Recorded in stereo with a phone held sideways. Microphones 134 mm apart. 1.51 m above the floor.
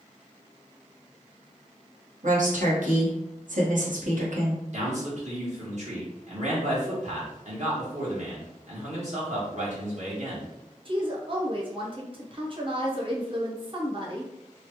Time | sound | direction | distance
2.2 | a woman speaking | 75° right (ahead or behind) | 1.3 m
4.7 | a man speaking | 60° right (ahead or behind) | 1.5 m
10.8 | a woman speaking | 40° right (ahead or behind) | 0.8 m